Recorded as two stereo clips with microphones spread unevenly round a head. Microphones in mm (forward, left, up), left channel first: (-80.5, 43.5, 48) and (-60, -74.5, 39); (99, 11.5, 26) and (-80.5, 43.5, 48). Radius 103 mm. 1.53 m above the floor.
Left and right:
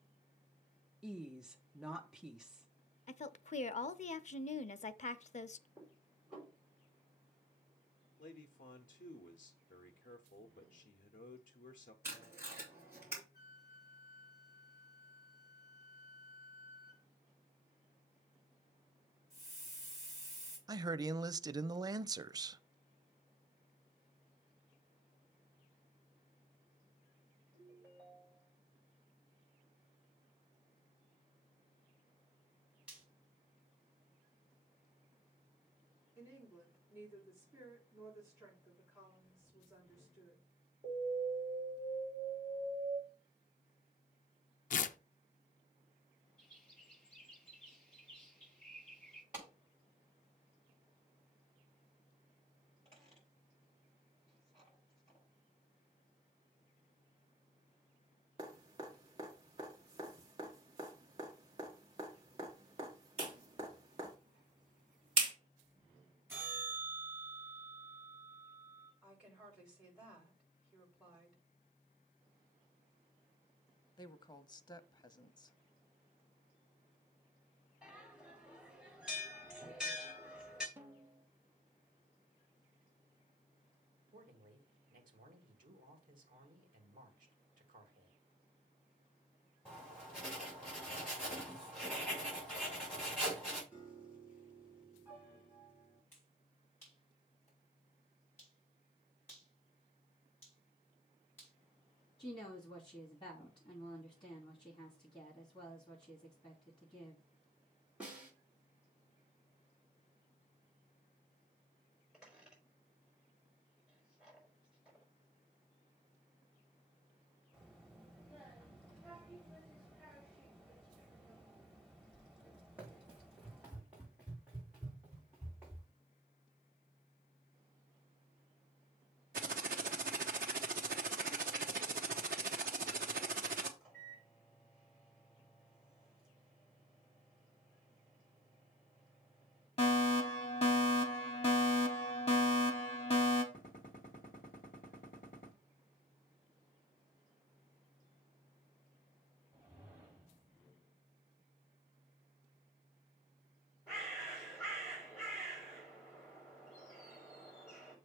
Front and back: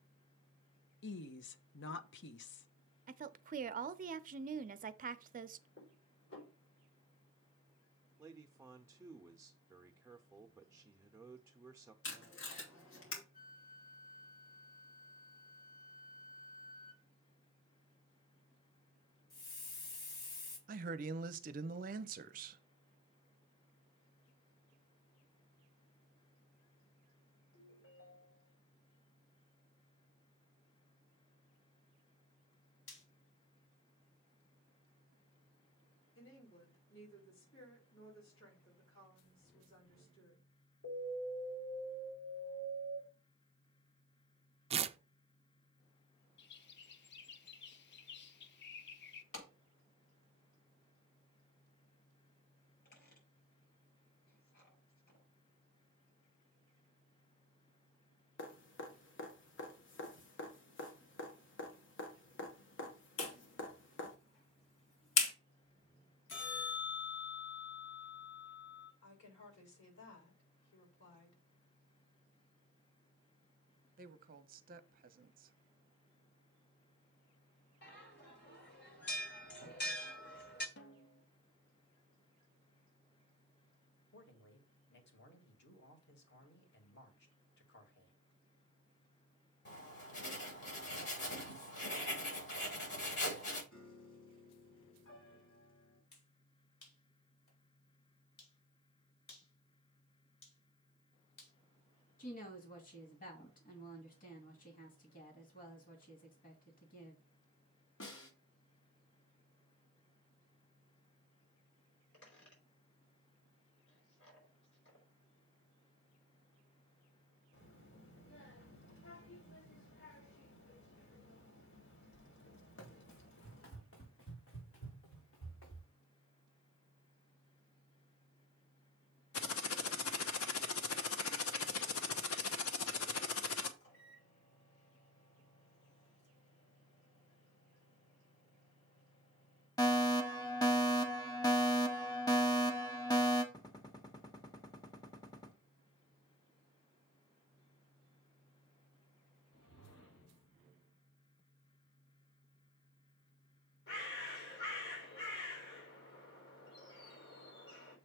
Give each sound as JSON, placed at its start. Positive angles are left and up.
{"t": 1.0, "sound": "a woman speaking", "azimuth_deg": 10, "distance_m": 0.7}
{"t": 3.1, "sound": "a woman speaking", "azimuth_deg": 125, "distance_m": 0.7}
{"t": 5.8, "sound": "dishes clattering", "azimuth_deg": 10, "distance_m": 4.0}
{"t": 8.2, "sound": "a man speaking", "azimuth_deg": 90, "distance_m": 0.8}
{"t": 12.0, "sound": "tape being pulled", "azimuth_deg": -5, "distance_m": 2.5}
{"t": 13.3, "sound": "a flute", "azimuth_deg": 30, "distance_m": 3.0}
{"t": 19.3, "sound": "a hiss", "azimuth_deg": 30, "distance_m": 2.5}
{"t": 20.7, "sound": "a man speaking", "azimuth_deg": -140, "distance_m": 0.5}
{"t": 27.5, "sound": "a ringtone", "azimuth_deg": 10, "distance_m": 6.0}
{"t": 32.9, "sound": "frying", "azimuth_deg": 5, "distance_m": 2.5}
{"t": 36.1, "sound": "a woman speaking", "azimuth_deg": -5, "distance_m": 4.5}
{"t": 40.8, "sound": "an alarm", "azimuth_deg": 0, "distance_m": 4.5}
{"t": 44.7, "sound": "tearing paper", "azimuth_deg": 110, "distance_m": 0.5}
{"t": 46.4, "sound": "a bird", "azimuth_deg": 15, "distance_m": 0.7}
{"t": 49.3, "sound": "a clap", "azimuth_deg": 0, "distance_m": 6.0}
{"t": 52.9, "sound": "a squeak", "azimuth_deg": 25, "distance_m": 5.5}
{"t": 58.4, "sound": "dripping", "azimuth_deg": -25, "distance_m": 1.5}
{"t": 63.2, "sound": "a clap", "azimuth_deg": -25, "distance_m": 3.0}
{"t": 66.3, "sound": "a bell", "azimuth_deg": -5, "distance_m": 2.5}
{"t": 69.0, "sound": "a woman speaking", "azimuth_deg": 10, "distance_m": 5.5}
{"t": 74.0, "sound": "a woman speaking", "azimuth_deg": 145, "distance_m": 0.8}
{"t": 77.8, "sound": "a bell", "azimuth_deg": 15, "distance_m": 1.9}
{"t": 80.8, "sound": "a snare drum", "azimuth_deg": -5, "distance_m": 1.1}
{"t": 84.1, "sound": "a man speaking", "azimuth_deg": -45, "distance_m": 2.0}
{"t": 89.7, "sound": "writing", "azimuth_deg": 15, "distance_m": 5.0}
{"t": 93.7, "sound": "a piano", "azimuth_deg": 5, "distance_m": 4.0}
{"t": 96.1, "sound": "a finger snap", "azimuth_deg": 20, "distance_m": 4.0}
{"t": 102.2, "sound": "a woman speaking", "azimuth_deg": 35, "distance_m": 2.5}
{"t": 108.0, "sound": "a snare drum", "azimuth_deg": 5, "distance_m": 3.5}
{"t": 112.1, "sound": "a squeak", "azimuth_deg": 10, "distance_m": 4.5}
{"t": 117.5, "sound": "a child speaking", "azimuth_deg": 15, "distance_m": 4.0}
{"t": 122.8, "sound": "running footsteps", "azimuth_deg": 5, "distance_m": 3.5}
{"t": 129.3, "sound": "typing on a keyboard", "azimuth_deg": -30, "distance_m": 0.9}
{"t": 133.8, "sound": "a microwave", "azimuth_deg": 15, "distance_m": 5.0}
{"t": 139.8, "sound": "a fire alarm", "azimuth_deg": 55, "distance_m": 1.6}
{"t": 143.5, "sound": "a gunshot", "azimuth_deg": 60, "distance_m": 1.2}
{"t": 149.5, "sound": "a whoosh", "azimuth_deg": 0, "distance_m": 5.0}
{"t": 153.9, "sound": "a bird", "azimuth_deg": 20, "distance_m": 3.0}